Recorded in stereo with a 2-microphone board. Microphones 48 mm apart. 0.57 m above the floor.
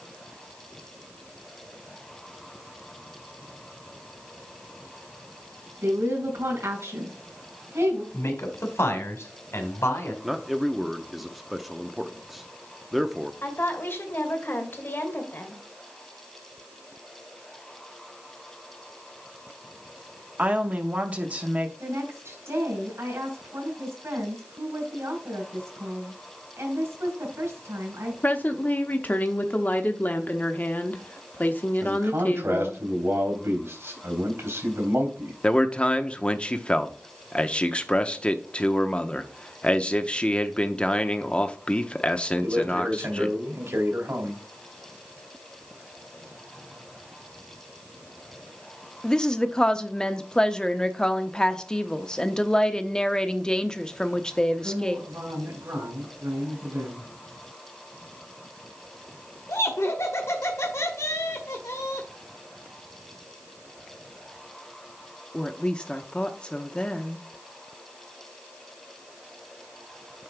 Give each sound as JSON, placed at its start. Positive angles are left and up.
{"t": 5.8, "sound": "a woman speaking", "side_deg": -70, "distance_m": 5.0}
{"t": 8.1, "sound": "a man speaking", "side_deg": 65, "distance_m": 2.0}
{"t": 10.2, "sound": "a man speaking", "side_deg": 0, "distance_m": 0.6}
{"t": 13.4, "sound": "a woman speaking", "side_deg": 50, "distance_m": 2.0}
{"t": 20.4, "sound": "a woman speaking", "side_deg": -30, "distance_m": 0.9}
{"t": 21.8, "sound": "a woman speaking", "side_deg": -70, "distance_m": 4.5}
{"t": 28.2, "sound": "a woman speaking", "side_deg": 35, "distance_m": 0.8}
{"t": 31.8, "sound": "a man speaking", "side_deg": -60, "distance_m": 3.5}
{"t": 35.4, "sound": "a man speaking", "side_deg": 20, "distance_m": 0.7}
{"t": 42.4, "sound": "a man speaking", "side_deg": -65, "distance_m": 2.0}
{"t": 49.0, "sound": "a woman speaking", "side_deg": 15, "distance_m": 0.7}
{"t": 54.6, "sound": "a man speaking", "side_deg": -70, "distance_m": 4.5}
{"t": 59.5, "sound": "laughter", "side_deg": 70, "distance_m": 1.5}
{"t": 65.3, "sound": "a woman speaking", "side_deg": 20, "distance_m": 0.7}